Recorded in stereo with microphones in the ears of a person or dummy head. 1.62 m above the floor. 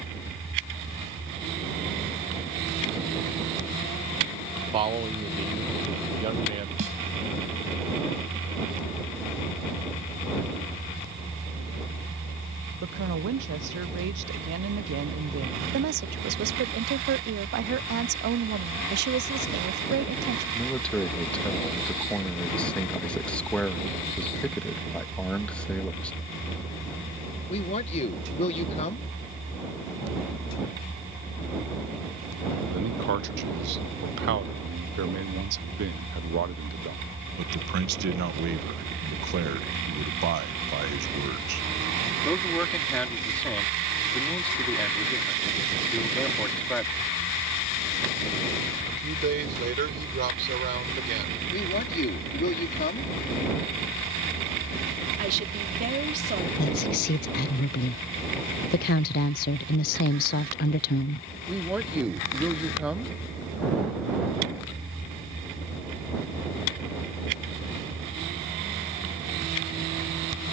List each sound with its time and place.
4.7 s a man speaking: 25° right (ahead or behind)
6.8 s a snare drum: 40° right (ahead or behind)
12.8 s a woman speaking: 70° right (ahead or behind)
15.7 s a woman speaking: 55° right (ahead or behind)
20.5 s a man speaking: 5° left (ahead or behind)
27.5 s a man speaking: 35° left (ahead or behind)
32.7 s a man speaking: 65° right (ahead or behind)
37.4 s a man speaking: 50° right (ahead or behind)
42.2 s a man speaking: 5° left (ahead or behind)
48.9 s a man speaking: 50° right (ahead or behind)
51.5 s a man speaking: 50° left (ahead or behind)
55.2 s a woman speaking: 45° right (ahead or behind)
56.6 s a woman speaking: 55° left (ahead or behind)
61.5 s a man speaking: 5° right (ahead or behind)